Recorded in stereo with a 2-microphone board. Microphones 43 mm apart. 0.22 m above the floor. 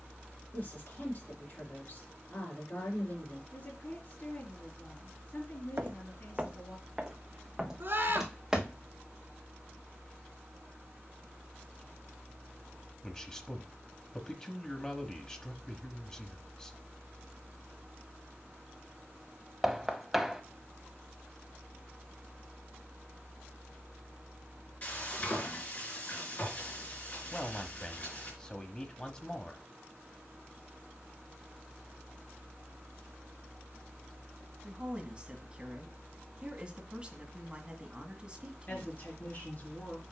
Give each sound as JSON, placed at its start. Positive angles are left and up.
{"t": 0.5, "sound": "a woman speaking", "side_deg": 55, "distance_m": 4.0}
{"t": 3.5, "sound": "a woman speaking", "side_deg": 45, "distance_m": 4.0}
{"t": 5.8, "sound": "footsteps", "side_deg": -50, "distance_m": 0.5}
{"t": 7.8, "sound": "a scream", "side_deg": -55, "distance_m": 1.9}
{"t": 13.0, "sound": "a man speaking", "side_deg": 15, "distance_m": 1.0}
{"t": 19.6, "sound": "knocking", "side_deg": -5, "distance_m": 0.6}
{"t": 24.8, "sound": "frying", "side_deg": 40, "distance_m": 3.5}
{"t": 27.3, "sound": "a man speaking", "side_deg": 20, "distance_m": 1.0}
{"t": 34.6, "sound": "a woman speaking", "side_deg": -25, "distance_m": 1.8}
{"t": 38.7, "sound": "a woman speaking", "side_deg": 45, "distance_m": 4.0}